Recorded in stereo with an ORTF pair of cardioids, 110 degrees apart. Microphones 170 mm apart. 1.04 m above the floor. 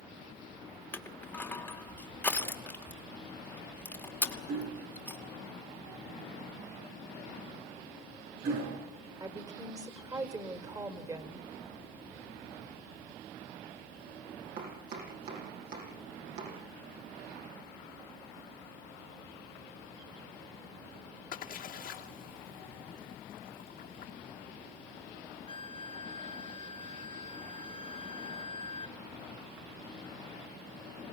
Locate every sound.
0.9 s crushing: 10° left, 2.5 m
4.5 s hammering: 65° right, 7 m
9.2 s a woman speaking: 20° right, 4 m
14.6 s chopping: 65° right, 9 m
21.3 s a splash: 55° left, 2.5 m
25.5 s a flute: 30° left, 1.0 m